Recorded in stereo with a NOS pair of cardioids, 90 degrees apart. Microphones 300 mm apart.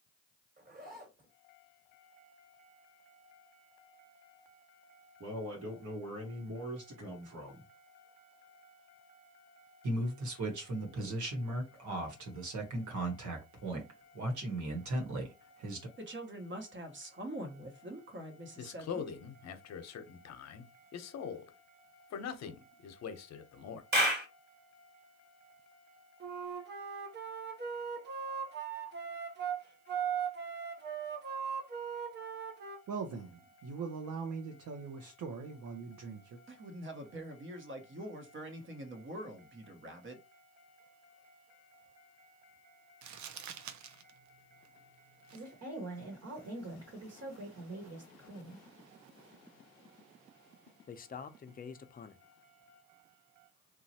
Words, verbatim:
Well, I don't know where any more is to come from. He moved the switch from the position marked off to the second contact point, watching me intently. His the children must have someone with them, cried Missus This Sutton. Clothing, after a certain time, is sold, for nothing is wasted at the morgue. Well then, you will allow me to tell you a story while you drink your... I wouldn't have a pair of ears like yours for anything in the world, Peter Rabbit. As if anyone in all England could be so great a lady as the Queen. They stopped and gazed upon it.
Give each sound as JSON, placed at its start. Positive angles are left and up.
{"t": 0.6, "sound": "a zipper", "azimuth_deg": -30, "distance_m": 1.5}
{"t": 5.2, "sound": "a man speaking", "azimuth_deg": -55, "distance_m": 1.1}
{"t": 9.8, "sound": "a man speaking", "azimuth_deg": -70, "distance_m": 1.4}
{"t": 16.0, "sound": "a woman speaking", "azimuth_deg": -40, "distance_m": 1.1}
{"t": 18.6, "sound": "a man speaking", "azimuth_deg": 60, "distance_m": 0.8}
{"t": 23.9, "sound": "a clap", "azimuth_deg": -30, "distance_m": 1.5}
{"t": 26.2, "sound": "a flute", "azimuth_deg": -35, "distance_m": 0.7}
{"t": 32.9, "sound": "a man speaking", "azimuth_deg": -70, "distance_m": 0.8}
{"t": 36.5, "sound": "a man speaking", "azimuth_deg": -40, "distance_m": 1.0}
{"t": 43.0, "sound": "crumpling", "azimuth_deg": -70, "distance_m": 0.6}
{"t": 45.3, "sound": "a woman speaking", "azimuth_deg": -55, "distance_m": 1.3}
{"t": 50.9, "sound": "a man speaking", "azimuth_deg": 30, "distance_m": 0.5}